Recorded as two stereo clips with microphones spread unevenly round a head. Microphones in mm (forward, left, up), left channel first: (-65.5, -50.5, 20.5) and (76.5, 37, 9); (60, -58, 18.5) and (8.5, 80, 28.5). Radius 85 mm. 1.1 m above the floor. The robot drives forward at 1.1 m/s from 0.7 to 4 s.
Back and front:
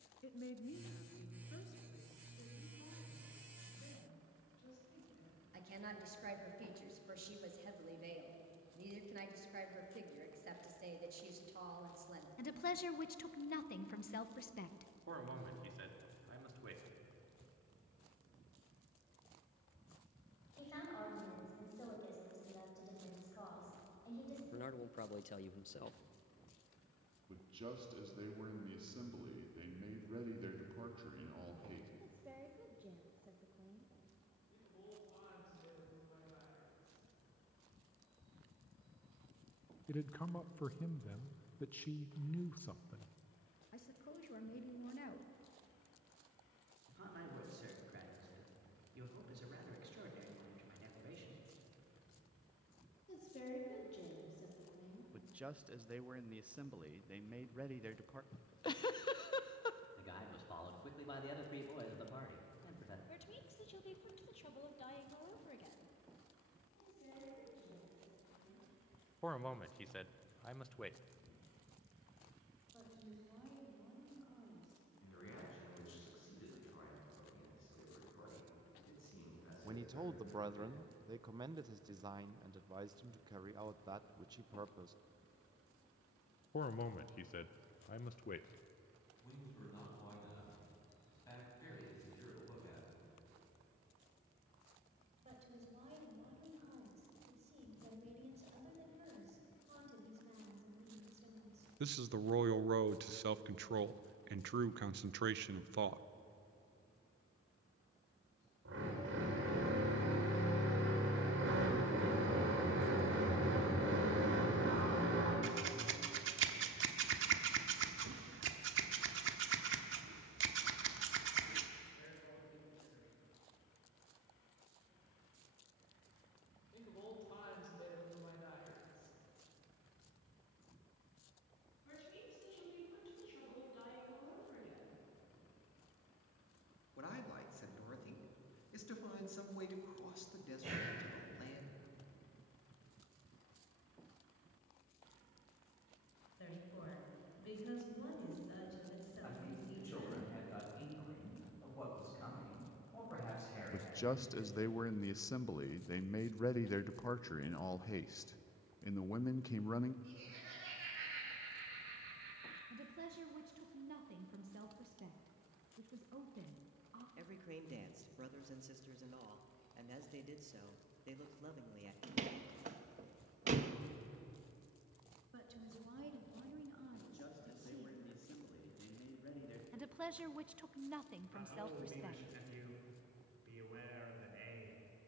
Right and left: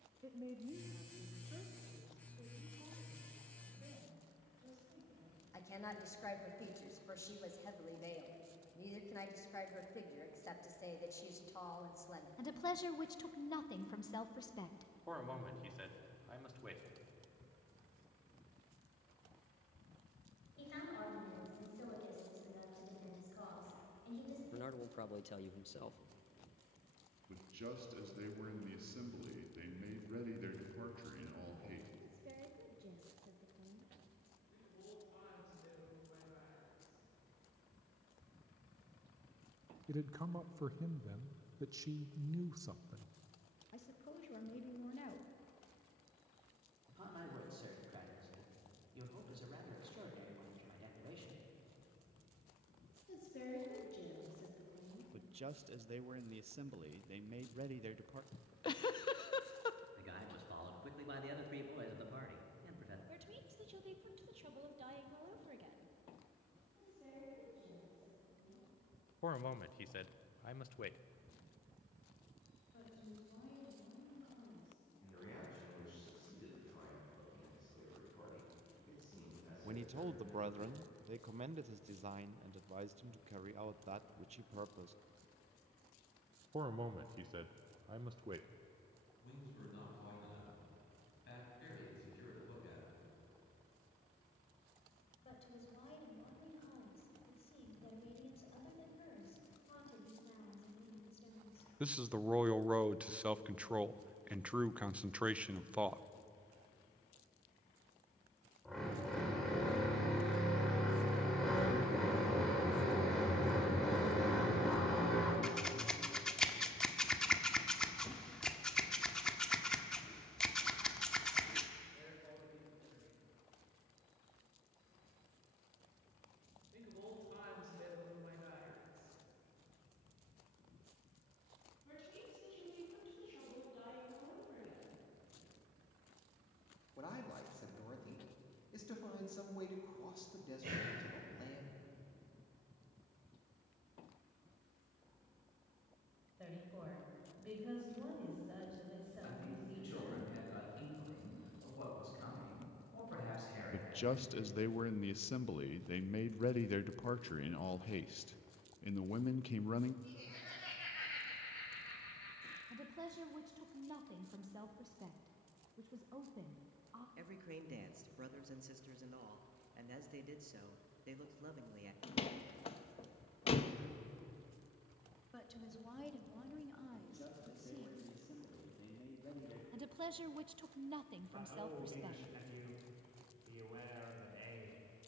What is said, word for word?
It made me happy in the first place, for you like it. Then, just think of it. I cannot describe her features, for she was heavily veiled. Neither can I describe her figure, except to say that she is tall and slender. And a pleasure which took nothing from self-respect. For a moment, he said, I must wait. He found arguments and syllogisms enough to defend his cause, and he was... Bernardo will probably tell you himself. But just as they were in the assembly, they made ready their departure in all haste. That's very good, Jim, said the queen. We both wanted to know who went backwards. It had come up for him then that she knew something. I suppose you are maybe worn out. Upon my word, sir, cried Elizabeth, your hope is a rather extraordinary one to my declaration. It's very good, Jim, said the queen. But just as they were in the assembly, they made ready their departure. The guide was followed quickly by the other three boys of the party, and Professor. Which means that you'll be put to the trouble of dying all over again. It's very good, Jim, said the queen. For a moment, he said, I must wait. But you died long times. The reaction which succeeded the triumph of the next day of reporting, it seemed as when he told the brethren, they commended his design and advised him to carry out that which he purposed. For a moment, he said, I must wait. Wings were not wide enough. At very secure to look at. But to his wide and wandering eyes, it seemed that radiance other than hers haunted these mounds and leading stones. This is the royal road to self-control and true concentration of thought. Think of old times and they will my diaries. Which means that you'll be put to the trouble of dying all over again. What I'd like, said Dorothy, is to find some way to cross the desert to the land. thirty-four. Because one is such as I think the children had thought inkling of what was coming. Or perhaps Harry. But just as they were in the assembly, they made ready their departure in all haste. And the women came running. And a pleasure which took nothing from self-respect, which was open. Off. Every crane danced, brothers and sisters and all, and as they did so, they looked lovingly at him. But to his wide and wandering eyes, just as they were in the assembly, they made ready their... And a pleasure which took nothing from self-respect. Oh, English nephew, be aware of the A.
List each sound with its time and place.
0.2 s a woman speaking: 175° right, 1.4 m; by 5.4 s straight behind, 5 m
5.5 s a woman speaking: straight ahead, 2.5 m
12.4 s a woman speaking: 130° right, 0.9 m
15.1 s a man speaking: 25° left, 2.5 m
20.6 s a woman speaking: 80° right, 6 m
24.5 s a man speaking: 105° right, 0.5 m
27.3 s a man speaking: 95° left, 2 m
32.0 s a woman speaking: 110° left, 1.1 m
34.5 s a woman speaking: 95° right, 4.5 m
39.9 s a man speaking: 140° left, 0.5 m
43.7 s a woman speaking: 115° right, 1.4 m
46.9 s a man speaking: 55° left, 3.5 m
53.1 s a woman speaking: 100° right, 3 m
55.1 s a man speaking: 105° left, 0.5 m
58.3 s a giggle: 95° right, 0.5 m
60.0 s a man speaking: 145° left, 1.9 m
63.1 s a woman speaking: 160° left, 1.3 m
66.8 s a woman speaking: 160° right, 7 m
69.2 s a man speaking: 60° right, 0.6 m
72.7 s a woman speaking: 60° right, 3.5 m
75.0 s a man speaking: 140° right, 8.5 m
79.6 s a man speaking: 85° left, 0.6 m
86.5 s a man speaking: 170° left, 0.5 m
89.2 s a man speaking: 75° right, 8.5 m
95.2 s a woman speaking: 20° right, 4 m
101.8 s a man speaking: 25° left, 0.5 m
108.7 s a drill: 20° left, 4.5 m
115.4 s scissors: 15° left, 1.3 m
121.9 s a man speaking: 160° right, 5 m
126.7 s a woman speaking: 150° left, 4.5 m
131.8 s a woman speaking: 130° right, 9.5 m
137.0 s a man speaking: 135° right, 2 m
140.6 s breathing: 85° left, 6.5 m
146.4 s a woman speaking: 170° right, 4.5 m
149.2 s a man speaking: 75° right, 7.5 m
153.7 s a man speaking: 80° right, 0.5 m
160.0 s laughter: 10° left, 4 m
162.7 s a woman speaking: 45° left, 1.0 m
167.2 s a man speaking: 80° left, 1.2 m
172.0 s a door slam: 20° right, 0.9 m
175.3 s a woman speaking: 20° left, 2.5 m
176.9 s a man speaking: 135° right, 1.7 m
179.7 s a woman speaking: 100° left, 0.6 m
181.2 s a man speaking: 55° left, 3 m